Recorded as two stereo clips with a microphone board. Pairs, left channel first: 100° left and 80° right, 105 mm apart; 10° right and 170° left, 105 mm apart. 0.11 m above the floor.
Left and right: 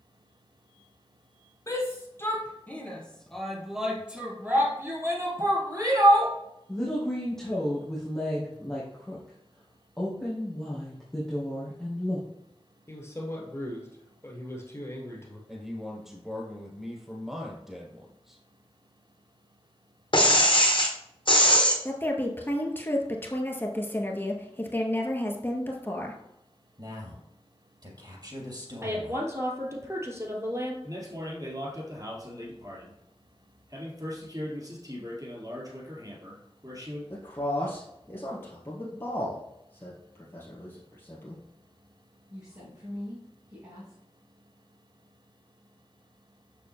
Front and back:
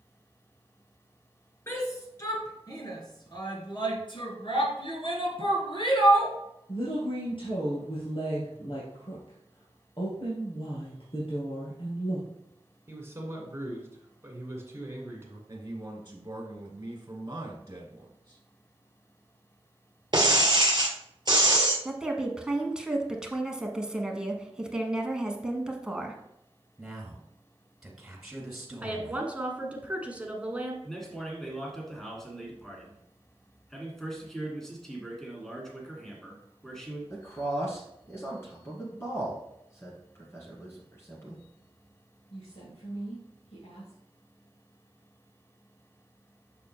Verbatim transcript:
Mister Penis, I'd like to wrap you in a burrito. Little green toad with leg like crook opened wide the door and looked. He was somewhat bruised, but he was too angry to. And he wanted to bargain with me for my dead ones. Let there be plain truth between us at this interview, if there never has been before. Now, to capture the story. I at once offered to purchase it of the land. The next morning, they locked up the house and they departed. Having first secured Missus Teabrick in a large wicker hamper, where she... The cross is on top of the ball, said Professor Lucifer simply. You sent for me? He asked.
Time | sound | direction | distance
1.7 | a shout | 50° left | 2.5 m
6.7 | a woman speaking | 15° left | 2.5 m
12.9 | a man speaking | 130° left | 1.9 m
15.5 | a man speaking | 160° right | 1.5 m
20.1 | breaking glass | 130° left | 1.4 m
21.9 | a woman speaking | 100° left | 1.1 m
26.8 | a man speaking | 105° right | 2.5 m
28.8 | a woman speaking | 120° right | 1.4 m
30.8 | a man speaking | 95° right | 1.8 m
37.1 | a man speaking | 40° left | 1.9 m
42.3 | a woman speaking | 25° right | 3.5 m